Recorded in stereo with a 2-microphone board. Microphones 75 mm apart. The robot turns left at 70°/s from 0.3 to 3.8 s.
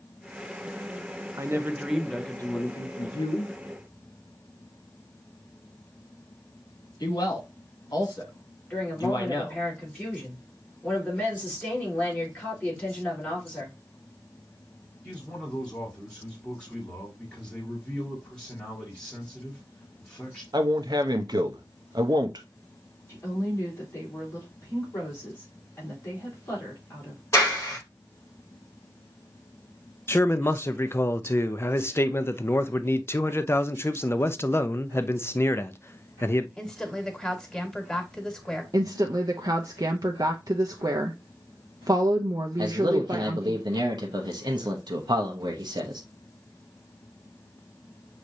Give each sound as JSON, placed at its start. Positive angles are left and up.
{"t": 1.4, "sound": "a woman speaking", "azimuth_deg": -135, "distance_m": 0.8}
{"t": 7.0, "sound": "a man speaking", "side_deg": 60, "distance_m": 2.5}
{"t": 8.7, "sound": "a woman speaking", "side_deg": 20, "distance_m": 4.0}
{"t": 15.0, "sound": "a man speaking", "side_deg": 10, "distance_m": 4.5}
{"t": 20.5, "sound": "a man speaking", "side_deg": -65, "distance_m": 0.8}
{"t": 23.1, "sound": "a woman speaking", "side_deg": 30, "distance_m": 3.5}
{"t": 27.3, "sound": "a clap", "side_deg": 35, "distance_m": 3.5}
{"t": 30.1, "sound": "a man speaking", "side_deg": 35, "distance_m": 0.6}
{"t": 36.6, "sound": "a woman speaking", "side_deg": 10, "distance_m": 1.5}
{"t": 38.7, "sound": "a woman speaking", "side_deg": -55, "distance_m": 0.6}
{"t": 42.6, "sound": "a man speaking", "side_deg": -75, "distance_m": 1.0}